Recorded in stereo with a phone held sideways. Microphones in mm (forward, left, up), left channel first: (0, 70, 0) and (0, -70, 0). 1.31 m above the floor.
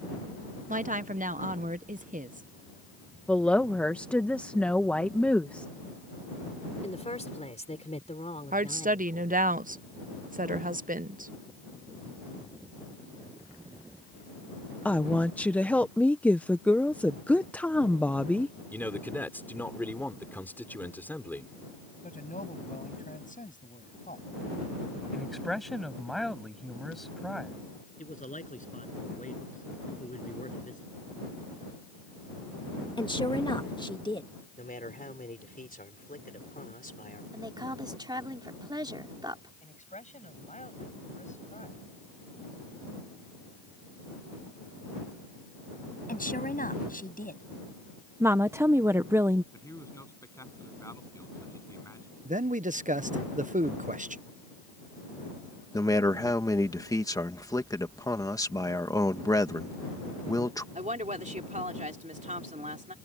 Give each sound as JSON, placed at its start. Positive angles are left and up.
{"t": 0.7, "sound": "a woman speaking", "side_deg": -65}
{"t": 3.3, "sound": "a woman speaking", "side_deg": 10}
{"t": 6.8, "sound": "a woman speaking", "side_deg": 50}
{"t": 8.5, "sound": "a woman speaking", "side_deg": -75}
{"t": 14.8, "sound": "a woman speaking", "side_deg": 10}
{"t": 18.7, "sound": "a man speaking", "side_deg": 15}
{"t": 22.0, "sound": "a man speaking", "side_deg": 70}
{"t": 25.1, "sound": "a man speaking", "side_deg": 0}
{"t": 28.0, "sound": "a man speaking", "side_deg": 65}
{"t": 33.0, "sound": "a woman speaking", "side_deg": 35}
{"t": 34.6, "sound": "a man speaking", "side_deg": 90}
{"t": 37.3, "sound": "a woman speaking", "side_deg": -30}
{"t": 39.6, "sound": "a man speaking", "side_deg": 60}
{"t": 46.1, "sound": "a woman speaking", "side_deg": 80}
{"t": 48.2, "sound": "a woman speaking", "side_deg": -20}
{"t": 49.5, "sound": "a man speaking", "side_deg": 20}
{"t": 52.2, "sound": "a man speaking", "side_deg": -65}
{"t": 55.7, "sound": "a man speaking", "side_deg": 25}
{"t": 60.8, "sound": "a woman speaking", "side_deg": -60}